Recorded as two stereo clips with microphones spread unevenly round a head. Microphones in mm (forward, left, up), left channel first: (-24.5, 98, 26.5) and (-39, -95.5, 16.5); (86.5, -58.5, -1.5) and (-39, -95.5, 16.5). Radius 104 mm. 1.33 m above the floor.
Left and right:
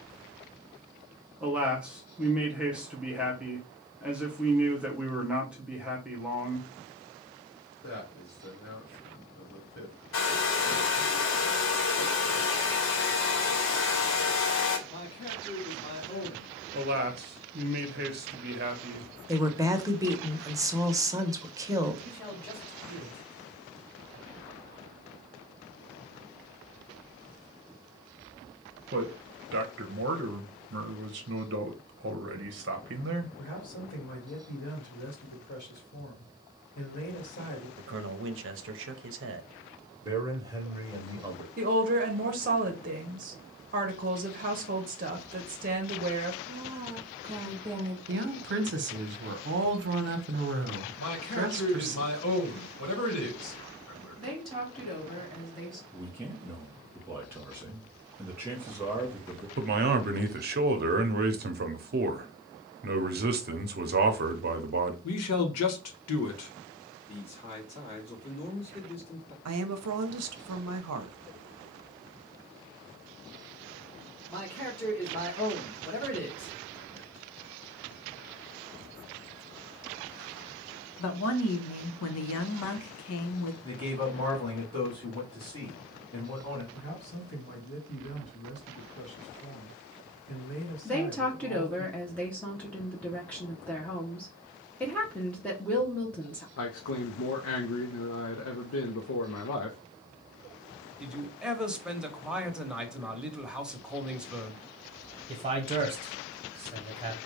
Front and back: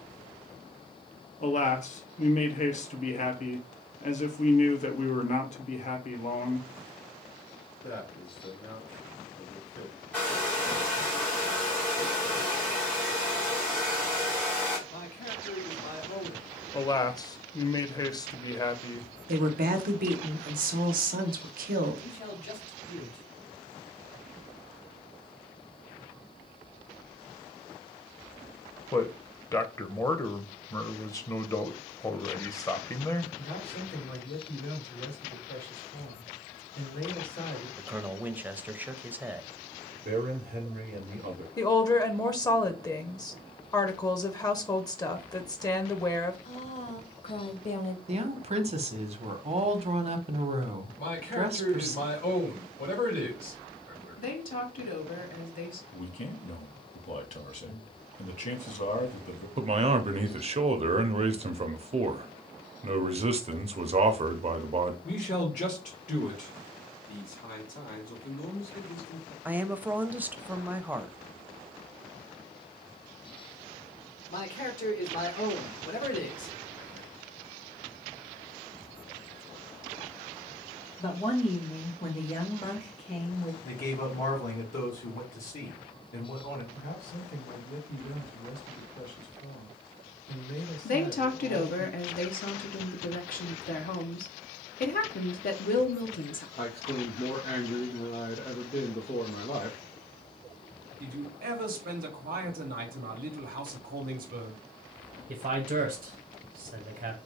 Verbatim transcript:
Alas, we made haste to be happy, as if we knew that we were not to be happy long. That is the note of the fifth. I can't lose my home. Alas, we made haste to be happy. They were badly beaten, and Saul's sons were killed. We shall just wait. But Doctor Mortimer was no doubt already stopping there. Perhaps something might yet be done to rescue the precious form. And laying aside, Colonel Winchester shook his head. Baron Henry and the other. The older and more solid things. Articles of household stuff that stand aware of. Ah, grandparent. The young princesses were all drawn up in a row. My character is my own, whatever it is. They talked it over and they... We can't know, replied Tarsing. And the chances are that the... Put my arm beneath his shoulder and raised him from the floor. No resistance was offered by the body. We shall just do it. These high tides of enormously distant... I am a Frondist from my heart. My character is my own, whatever it is. But one evening, when the young monk came with... They gave up marveling at those who went to sea, and what on it. Perhaps something might yet be done to rescue the precious form. And they talked it over as they sauntered in the direction of their homes. It happened that Will Milton's house... I exclaimed, more angry than I had ever been before in my life. Did you ever spend a quieter night in our little house of Coningsburg? If I durst, said the captain.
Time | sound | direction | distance
1.4 | a man speaking | 10° right | 0.9 m
7.8 | a man speaking | 35° left | 1.7 m
10.1 | a hair dryer | 95° left | 1.0 m
14.9 | a man speaking | 20° left | 1.3 m
16.7 | a man speaking | 50° right | 0.6 m
19.3 | a woman speaking | 170° right | 0.7 m
22.0 | a man speaking | 5° left | 2.5 m
28.9 | a man speaking | 55° right | 0.7 m
33.4 | a man speaking | 40° left | 1.6 m
37.8 | a man speaking | 85° right | 0.6 m
40.0 | a man speaking | 160° right | 0.9 m
41.6 | a woman speaking | 45° right | 0.7 m
46.5 | a woman speaking | 20° right | 1.0 m
48.1 | a woman speaking | 125° right | 0.9 m
51.0 | a man speaking | 45° left | 1.6 m
54.2 | a woman speaking | straight ahead | 1.9 m
55.9 | a man speaking | 15° right | 1.4 m
59.6 | a man speaking | 125° right | 0.7 m
65.0 | a man speaking | 75° left | 1.1 m
67.1 | a man speaking | 20° left | 1.6 m
69.5 | a woman speaking | 85° right | 0.6 m
74.3 | a man speaking | 5° left | 1.2 m
81.0 | a woman speaking | 80° left | 0.8 m
83.6 | a man speaking | 15° left | 1.3 m
86.7 | a man speaking | 30° left | 2.5 m
90.8 | a woman speaking | straight ahead | 0.6 m
96.6 | a man speaking | 70° left | 0.6 m
101.0 | a man speaking | straight behind | 0.9 m
105.3 | a man speaking | 150° right | 0.9 m